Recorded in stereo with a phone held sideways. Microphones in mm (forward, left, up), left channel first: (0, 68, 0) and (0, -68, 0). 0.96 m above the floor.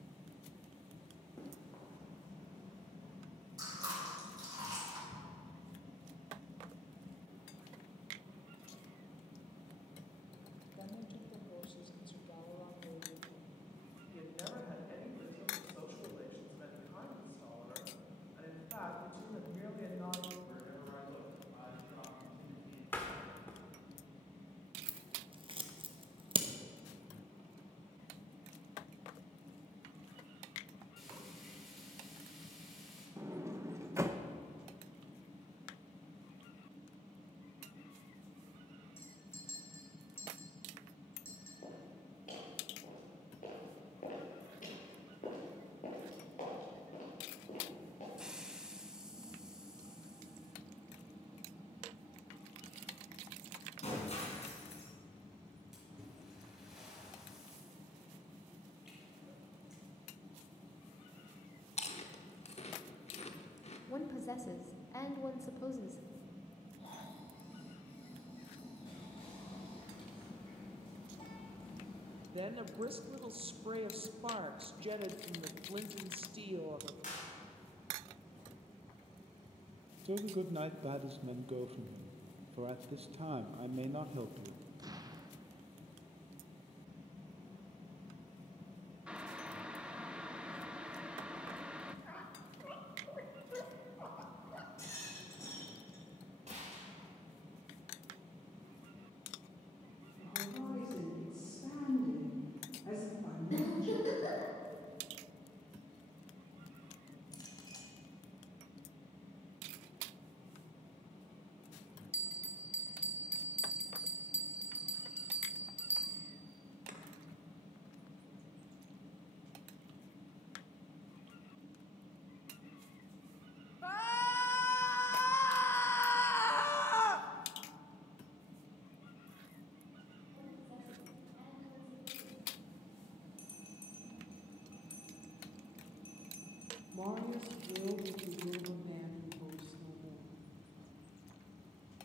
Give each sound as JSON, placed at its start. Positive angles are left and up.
{"t": 1.4, "sound": "running footsteps", "side_deg": 30, "distance_m": 3.5}
{"t": 3.6, "sound": "chewing", "side_deg": -30, "distance_m": 4.0}
{"t": 5.1, "sound": "an explosion", "side_deg": 5, "distance_m": 1.1}
{"t": 10.8, "sound": "a woman speaking", "side_deg": 40, "distance_m": 1.0}
{"t": 14.1, "sound": "a woman speaking", "side_deg": 15, "distance_m": 2.0}
{"t": 20.4, "sound": "a man speaking", "side_deg": 35, "distance_m": 5.0}
{"t": 22.9, "sound": "a door slam", "side_deg": 15, "distance_m": 1.5}
{"t": 24.9, "sound": "scissors", "side_deg": -40, "distance_m": 0.8}
{"t": 31.0, "sound": "frying", "side_deg": 0, "distance_m": 5.0}
{"t": 33.2, "sound": "a sliding door", "side_deg": -20, "distance_m": 0.7}
{"t": 39.0, "sound": "a clink", "side_deg": 15, "distance_m": 3.5}
{"t": 41.6, "sound": "footsteps", "side_deg": 70, "distance_m": 4.0}
{"t": 48.2, "sound": "a hiss", "side_deg": -5, "distance_m": 0.8}
{"t": 53.8, "sound": "breaking glass", "side_deg": 55, "distance_m": 3.0}
{"t": 55.7, "sound": "a splash", "side_deg": -5, "distance_m": 4.0}
{"t": 61.8, "sound": "chewing", "side_deg": 55, "distance_m": 1.0}
{"t": 63.9, "sound": "a woman speaking", "side_deg": 25, "distance_m": 0.7}
{"t": 66.8, "sound": "snoring", "side_deg": 45, "distance_m": 3.0}
{"t": 68.8, "sound": "whispering", "side_deg": 40, "distance_m": 1.6}
{"t": 72.3, "sound": "a woman speaking", "side_deg": -45, "distance_m": 0.6}
{"t": 77.0, "sound": "a clap", "side_deg": 70, "distance_m": 3.0}
{"t": 80.0, "sound": "a man speaking", "side_deg": -50, "distance_m": 0.5}
{"t": 84.8, "sound": "an explosion", "side_deg": -30, "distance_m": 0.5}
{"t": 89.1, "sound": "boiling", "side_deg": -10, "distance_m": 0.5}
{"t": 92.0, "sound": "a squeak", "side_deg": 10, "distance_m": 1.0}
{"t": 94.8, "sound": "a rattle", "side_deg": 20, "distance_m": 2.5}
{"t": 96.5, "sound": "a gunshot", "side_deg": -55, "distance_m": 2.5}
{"t": 100.2, "sound": "a woman speaking", "side_deg": 30, "distance_m": 2.5}
{"t": 103.5, "sound": "a giggle", "side_deg": 60, "distance_m": 3.0}
{"t": 107.3, "sound": "a clink", "side_deg": 30, "distance_m": 1.3}
{"t": 112.1, "sound": "a bell", "side_deg": -45, "distance_m": 0.6}
{"t": 116.9, "sound": "chopping", "side_deg": -75, "distance_m": 1.1}
{"t": 123.8, "sound": "a shout", "side_deg": 20, "distance_m": 0.7}
{"t": 130.3, "sound": "a woman speaking", "side_deg": -40, "distance_m": 3.0}
{"t": 133.4, "sound": "a bell", "side_deg": 40, "distance_m": 1.9}
{"t": 136.9, "sound": "a woman speaking", "side_deg": -40, "distance_m": 1.1}